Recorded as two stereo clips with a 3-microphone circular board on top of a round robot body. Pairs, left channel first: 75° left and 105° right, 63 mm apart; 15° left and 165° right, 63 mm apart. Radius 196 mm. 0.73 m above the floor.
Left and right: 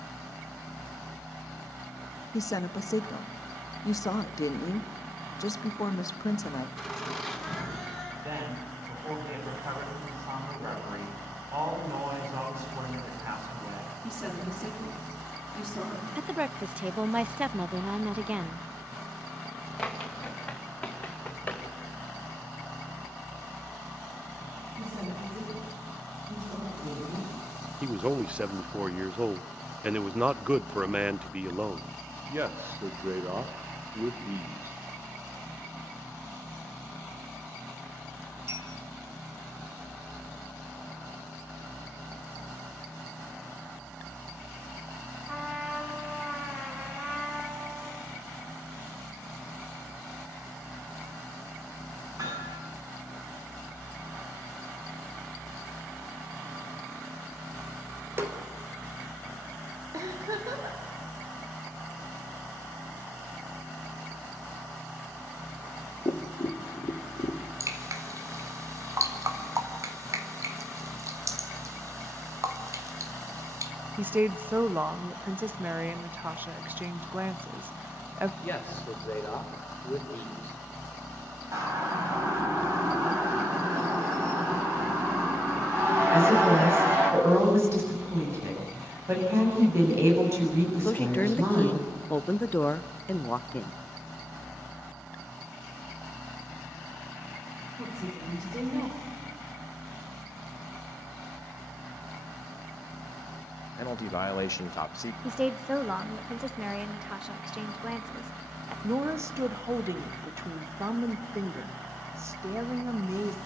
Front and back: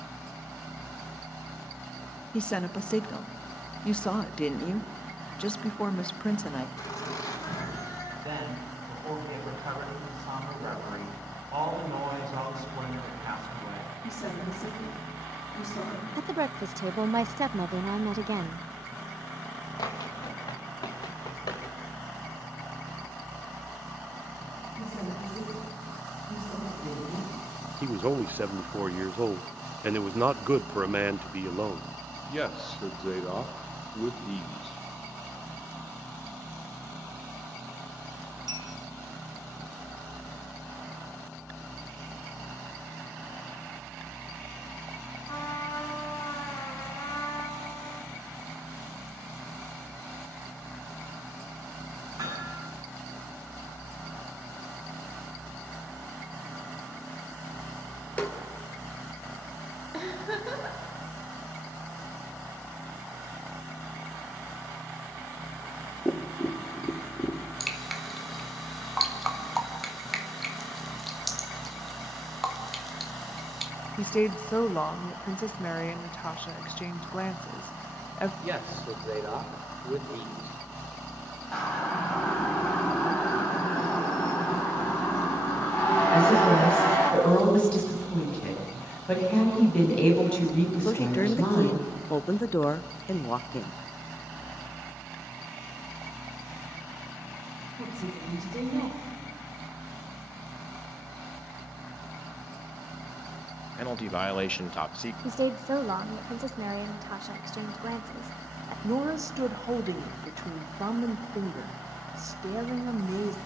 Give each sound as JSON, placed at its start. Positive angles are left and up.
{"t": 2.3, "sound": "a woman speaking", "azimuth_deg": 85, "distance_m": 1.5}
{"t": 6.8, "sound": "laughter", "azimuth_deg": -25, "distance_m": 9.5}
{"t": 8.2, "sound": "a woman speaking", "azimuth_deg": -150, "distance_m": 7.5}
{"t": 14.0, "sound": "a woman speaking", "azimuth_deg": -25, "distance_m": 9.5}
{"t": 16.1, "sound": "a woman speaking", "azimuth_deg": -170, "distance_m": 0.5}
{"t": 19.8, "sound": "running footsteps", "azimuth_deg": -15, "distance_m": 4.5}
{"t": 24.8, "sound": "a woman speaking", "azimuth_deg": -80, "distance_m": 8.5}
{"t": 27.8, "sound": "a man speaking", "azimuth_deg": -155, "distance_m": 0.6}
{"t": 32.3, "sound": "a man speaking", "azimuth_deg": -70, "distance_m": 1.4}
{"t": 38.5, "sound": "a clink", "azimuth_deg": -155, "distance_m": 5.0}
{"t": 45.3, "sound": "a trumpet", "azimuth_deg": -35, "distance_m": 5.5}
{"t": 52.2, "sound": "hammering", "azimuth_deg": -130, "distance_m": 9.0}
{"t": 58.2, "sound": "a snare drum", "azimuth_deg": -55, "distance_m": 3.0}
{"t": 59.9, "sound": "a giggle", "azimuth_deg": -80, "distance_m": 4.0}
{"t": 66.0, "sound": "tapping", "azimuth_deg": 75, "distance_m": 2.0}
{"t": 67.6, "sound": "dripping", "azimuth_deg": -75, "distance_m": 2.5}
{"t": 74.0, "sound": "a woman speaking", "azimuth_deg": -50, "distance_m": 1.0}
{"t": 78.4, "sound": "a man speaking", "azimuth_deg": 135, "distance_m": 3.5}
{"t": 81.5, "sound": "a siren", "azimuth_deg": -70, "distance_m": 5.5}
{"t": 86.1, "sound": "a woman speaking", "azimuth_deg": -55, "distance_m": 7.5}
{"t": 90.8, "sound": "a woman speaking", "azimuth_deg": 30, "distance_m": 0.8}
{"t": 97.8, "sound": "a woman speaking", "azimuth_deg": -140, "distance_m": 4.5}
{"t": 103.8, "sound": "a man speaking", "azimuth_deg": 85, "distance_m": 1.1}
{"t": 105.2, "sound": "a woman speaking", "azimuth_deg": 180, "distance_m": 1.3}
{"t": 108.8, "sound": "a woman speaking", "azimuth_deg": -140, "distance_m": 1.6}